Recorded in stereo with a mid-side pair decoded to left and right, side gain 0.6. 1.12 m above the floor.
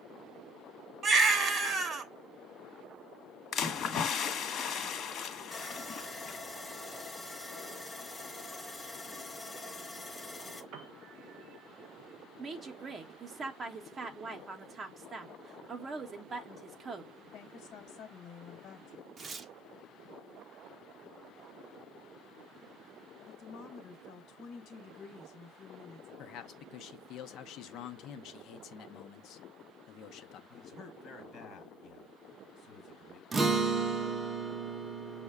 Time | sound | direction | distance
1.0 | a baby crying | 40° right | 1.2 m
3.5 | a splash | 50° left | 1.3 m
5.5 | sawing | 10° left | 0.9 m
10.7 | a piano | 60° right | 0.6 m
12.4 | a woman speaking | 35° right | 0.7 m
17.3 | a woman speaking | 55° left | 1.2 m
19.2 | tearing paper | 35° right | 0.7 m
23.3 | a woman speaking | 55° left | 1.2 m
26.2 | a man speaking | 60° left | 0.6 m
30.5 | a man speaking | 50° left | 1.3 m
33.3 | a guitar | 25° right | 0.6 m